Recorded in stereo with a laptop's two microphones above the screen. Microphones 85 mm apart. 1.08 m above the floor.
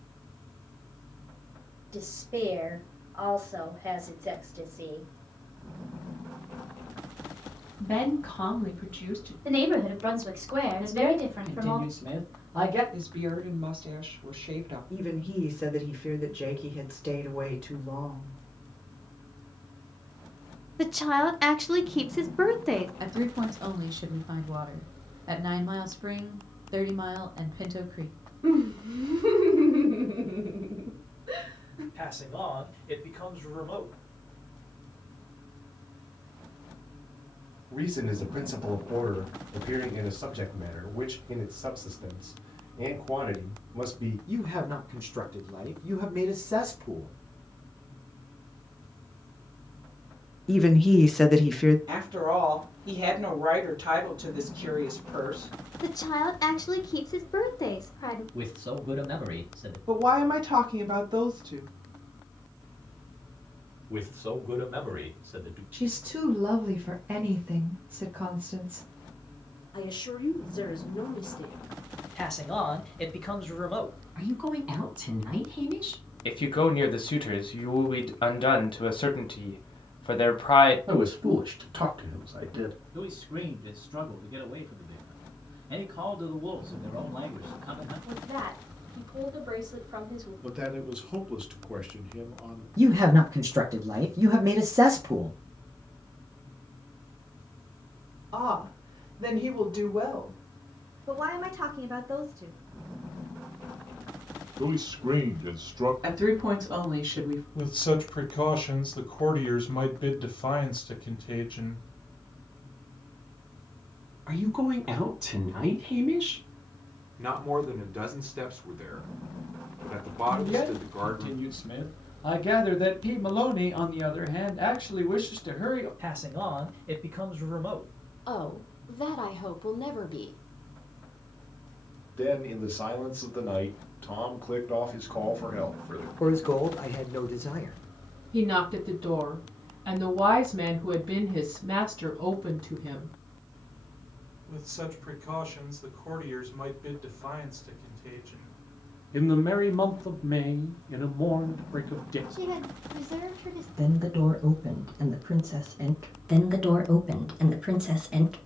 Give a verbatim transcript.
Despair also has its ecstasy. Ben calmly produced. The neighborhood of Brunswick Square is very different from all... Continued Smith. I get his beard and mustache was shaved up. Even he said that he feared that Jakey had stayed away too long. The child actually keeps his birthdays. At three points only should we find water. At Nine Mile Spring, Thirty Mile, and Pinto Creek. Passing on, it becomes remote. Reason is a principle of order appearing in a subject matter, which in its subsistence and quantity must be... You have not constructed life, you have made a cesspool. Even he said that he feared... After all, he had no right or title to this curious purse. The child actually keeps his birthdays, cried... With so good a memory, said... But why am I talking about those two? With so good a memory, said the Duke. She's too lovely for anything, said Constance. I assure you there is no mistake. Passing on, it becomes remote. Are you going out tonight, Hamish? If you go near the suitors, you will be undone to a certainty, for their pride... I was foolish to talk to him as I did. Louis screamed and struggled to get away from the big man, and he called to the wolves in their own language to come and hunt. With that, he pulled the bracelet from his... But that it was hopeless to question him on... You have not constructed life, you have made a cesspool. Ah, then he will do well. But why am I talking about those two? Louis screamed and struck... At three points only should we... With such precautions, the courtiers might bid defiance to contagion. Are you going out tonight, Hamish? Not more than a dozen steps were there, but at the bottom yet, stood the gardener. Continued Smith. I gather that Pete Maloney, on the other hand, actually wishes to hurry... Passing on, it becomes remote. Oh, that I hope will never be. Then, in the silence of the night, Tom clicked off his call for help. For, the... for his gold, I had no desire. He knocked at the door, and the wise man who had been his master opened to him. With such precautions, the courtiers might bid defiance to contagion. In the merry month of May, in a morn to break of day. She had reserved her... Then the door opened, and the princess entered. Then the door opened, and the princess entered.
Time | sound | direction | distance
1.9 | a woman speaking | 30° right (ahead or behind) | 1.0 m
7.8 | a woman speaking | 20° left (ahead or behind) | 0.9 m
9.4 | a woman speaking | 30° right (ahead or behind) | 1.2 m
10.8 | a man speaking | 30° right (ahead or behind) | 0.9 m
12.9 | a woman speaking | 80° right | 0.9 m
14.9 | a woman speaking | centre (ahead or behind) | 0.9 m
20.8 | a woman speaking | centre (ahead or behind) | 0.6 m
23.0 | a woman speaking | 50° right (ahead or behind) | 0.6 m
28.4 | laughter | 65° right (ahead or behind) | 1.3 m
31.9 | a man speaking | 20° left (ahead or behind) | 1.0 m
37.7 | a man speaking | 70° right (ahead or behind) | 1.2 m
44.3 | a man speaking | 30° right (ahead or behind) | 1.3 m
50.5 | a woman speaking | 5° left (ahead or behind) | 0.5 m
51.9 | a woman speaking | 60° right (ahead or behind) | 1.2 m
55.8 | a woman speaking | 45° left (ahead or behind) | 0.6 m
58.3 | a man speaking | 60° right (ahead or behind) | 1.5 m
59.9 | a woman speaking | 55° right (ahead or behind) | 1.0 m
63.9 | a man speaking | 25° right (ahead or behind) | 1.1 m
65.7 | a woman speaking | 20° right (ahead or behind) | 0.5 m
69.7 | a woman speaking | 60° left (ahead or behind) | 0.6 m
72.2 | a man speaking | 5° left (ahead or behind) | 0.9 m
74.2 | a woman speaking | 15° right (ahead or behind) | 1.4 m
76.2 | a man speaking | 75° left (ahead or behind) | 0.7 m
80.9 | a man speaking | 75° right (ahead or behind) | 0.7 m
82.9 | a man speaking | 65° right (ahead or behind) | 1.4 m
88.0 | a woman speaking | 50° right (ahead or behind) | 0.9 m
90.4 | a man speaking | 10° right (ahead or behind) | 0.6 m
92.8 | a man speaking | 40° right (ahead or behind) | 0.6 m
98.3 | a woman speaking | 60° right (ahead or behind) | 1.3 m
101.1 | a woman speaking | 35° right (ahead or behind) | 0.7 m
104.6 | a man speaking | 55° right (ahead or behind) | 0.6 m
106.0 | a woman speaking | 50° right (ahead or behind) | 1.2 m
107.5 | a man speaking | 70° left (ahead or behind) | 0.8 m
114.3 | a woman speaking | 5° right (ahead or behind) | 0.7 m
117.2 | a man speaking | 15° right (ahead or behind) | 0.9 m
120.3 | a man speaking | 65° left (ahead or behind) | 0.8 m
126.0 | a man speaking | 20° right (ahead or behind) | 0.6 m
128.3 | a woman speaking | 75° left (ahead or behind) | 0.5 m
132.2 | a man speaking | 20° left (ahead or behind) | 0.7 m
136.2 | a man speaking | 30° left (ahead or behind) | 0.6 m
138.3 | a woman speaking | 70° right (ahead or behind) | 1.4 m
144.5 | a man speaking | 35° right (ahead or behind) | 1.0 m
149.1 | a man speaking | 40° left (ahead or behind) | 0.5 m
152.3 | a woman speaking | 45° right (ahead or behind) | 0.6 m
153.8 | a woman speaking | 35° right (ahead or behind) | 0.6 m
156.3 | a woman speaking | 10° right (ahead or behind) | 0.6 m